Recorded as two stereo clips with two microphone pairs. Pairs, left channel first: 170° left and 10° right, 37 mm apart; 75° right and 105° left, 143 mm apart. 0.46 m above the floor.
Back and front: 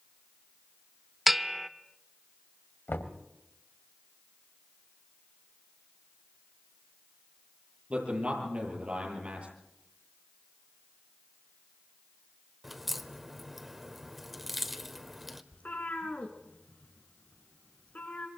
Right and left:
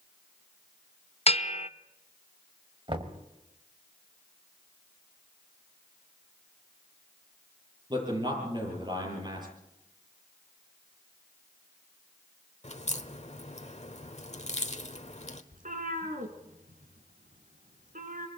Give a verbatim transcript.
Let them not know that I am the master.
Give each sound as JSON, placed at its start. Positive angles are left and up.
{"t": 1.3, "sound": "a bell", "azimuth_deg": -95, "distance_m": 0.6}
{"t": 2.9, "sound": "knocking", "azimuth_deg": 155, "distance_m": 1.5}
{"t": 7.9, "sound": "a man speaking", "azimuth_deg": 45, "distance_m": 8.5}
{"t": 12.6, "sound": "a crack", "azimuth_deg": -100, "distance_m": 1.2}
{"t": 15.5, "sound": "a cat meowing", "azimuth_deg": 120, "distance_m": 2.5}